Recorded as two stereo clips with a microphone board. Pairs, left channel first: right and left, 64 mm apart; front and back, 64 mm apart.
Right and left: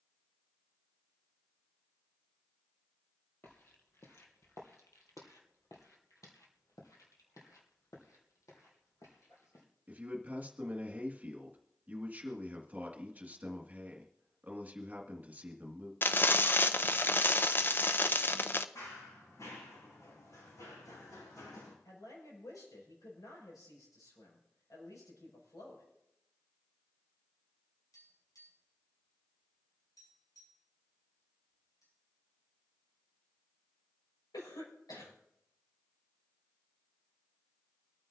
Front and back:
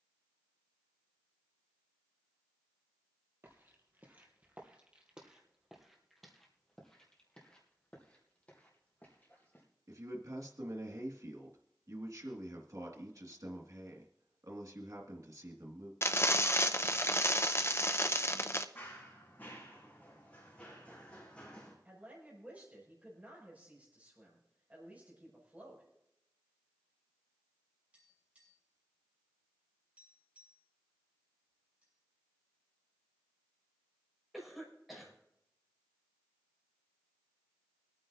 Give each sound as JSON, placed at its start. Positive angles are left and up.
{"t": 3.4, "sound": "footsteps", "azimuth_deg": -135, "distance_m": 2.5}
{"t": 9.9, "sound": "a man speaking", "azimuth_deg": 155, "distance_m": 1.9}
{"t": 16.0, "sound": "frying", "azimuth_deg": -40, "distance_m": 0.6}
{"t": 18.8, "sound": "running footsteps", "azimuth_deg": -55, "distance_m": 5.0}
{"t": 21.9, "sound": "a woman speaking", "azimuth_deg": -115, "distance_m": 6.0}
{"t": 27.9, "sound": "tapping", "azimuth_deg": -110, "distance_m": 7.0}
{"t": 34.3, "sound": "a cough", "azimuth_deg": -90, "distance_m": 5.5}